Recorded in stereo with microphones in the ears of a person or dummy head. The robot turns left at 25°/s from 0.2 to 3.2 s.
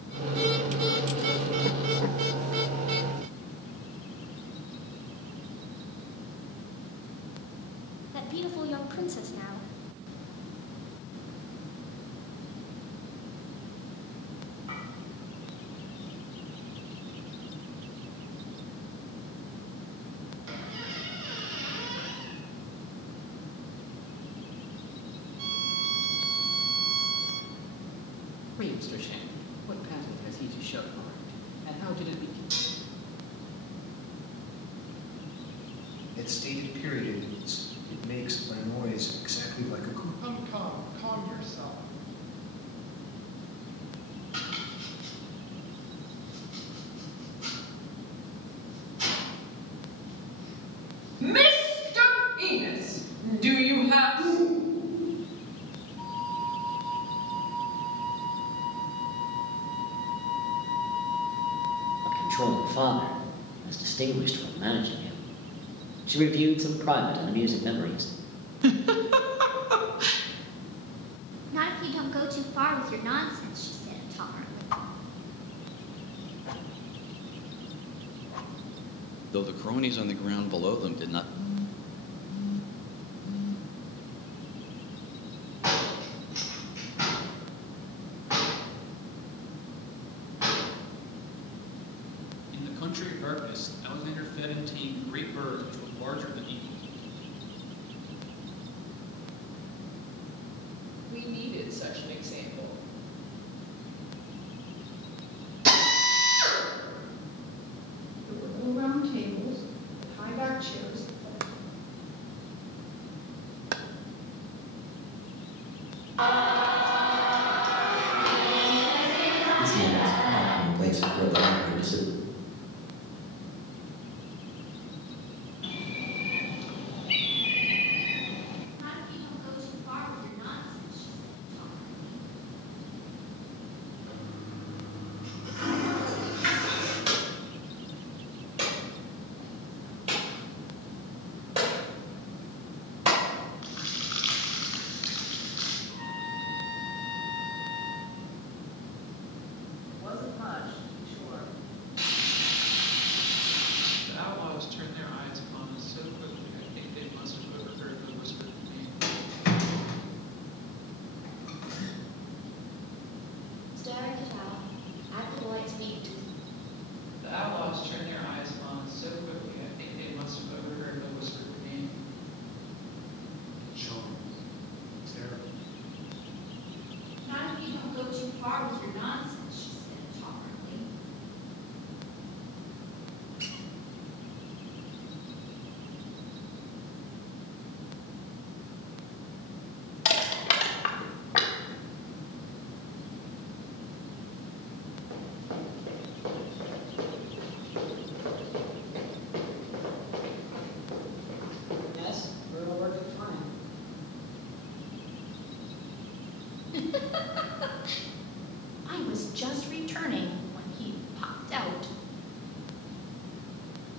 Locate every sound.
8.1 s a woman speaking: 75° left (ahead or behind), 1.1 m
14.7 s a clink: 35° right (ahead or behind), 5 m
20.5 s a squeak: 70° right (ahead or behind), 1.8 m
25.4 s a violin: 65° right (ahead or behind), 0.6 m
28.6 s a man speaking: 80° left, 0.9 m
32.5 s dishes clattering: 75° right (ahead or behind), 3 m
36.1 s a man speaking: 50° left (ahead or behind), 1.4 m
40.2 s a woman speaking: 45° right (ahead or behind), 1.8 m
44.3 s chopping: 45° right (ahead or behind), 3.5 m
51.2 s a shout: 60° right (ahead or behind), 1.8 m
54.2 s a shout: 80° right, 1.7 m
56.0 s a flute: 5° left (ahead or behind), 1.8 m
62.0 s a man speaking: 5° right (ahead or behind), 1.7 m
68.6 s a giggle: 80° right, 0.7 m
71.5 s a woman speaking: 55° right (ahead or behind), 0.8 m
74.7 s a whoosh: 70° left (ahead or behind), 0.8 m
79.3 s a man speaking: 60° left (ahead or behind), 0.6 m
81.3 s a phone buzzing: 75° left (ahead or behind), 0.6 m
85.6 s a door slam: 20° right (ahead or behind), 4 m
92.5 s a man speaking: 75° left (ahead or behind), 1.4 m
101.1 s a woman speaking: 35° right (ahead or behind), 2.5 m
105.7 s a drill: 45° right (ahead or behind), 4.5 m
108.3 s a woman speaking: 30° right (ahead or behind), 4 m
111.4 s chopping: 55° right (ahead or behind), 0.5 m
116.2 s singing: 70° right (ahead or behind), 1.8 m
119.6 s a man speaking: 55° right (ahead or behind), 3 m
121.0 s dishes clattering: 35° left (ahead or behind), 2.0 m
125.6 s a bird: 25° left (ahead or behind), 0.7 m
128.8 s a woman speaking: 60° right (ahead or behind), 4.5 m
134.1 s a toilet flushing: 55° right (ahead or behind), 4.5 m
137.1 s hammering: 40° right (ahead or behind), 3.5 m
143.6 s a crack: 10° left (ahead or behind), 3 m
145.9 s a trumpet: 5° left (ahead or behind), 4.5 m
149.9 s a woman speaking: 5° right (ahead or behind), 5 m
152.0 s frying: 25° right (ahead or behind), 1.8 m
154.1 s a woman speaking: 70° right (ahead or behind), 1.6 m
159.0 s a rattle: 50° left (ahead or behind), 1.4 m
163.8 s a woman speaking: 20° right (ahead or behind), 3.5 m
167.2 s a woman speaking: 50° right (ahead or behind), 6 m
173.6 s a man speaking: centre (ahead or behind), 5 m
177.2 s a woman speaking: 35° right (ahead or behind), 6 m
183.4 s a squeak: 10° right (ahead or behind), 1.2 m
190.1 s crushing: 45° left (ahead or behind), 1.5 m
195.1 s running footsteps: 65° right (ahead or behind), 4 m; by 201.8 s 40° right (ahead or behind), 6.5 m
201.9 s a man speaking: 65° right (ahead or behind), 4.5 m
206.7 s a giggle: 25° left (ahead or behind), 1.9 m
208.8 s a woman speaking: 5° right (ahead or behind), 2 m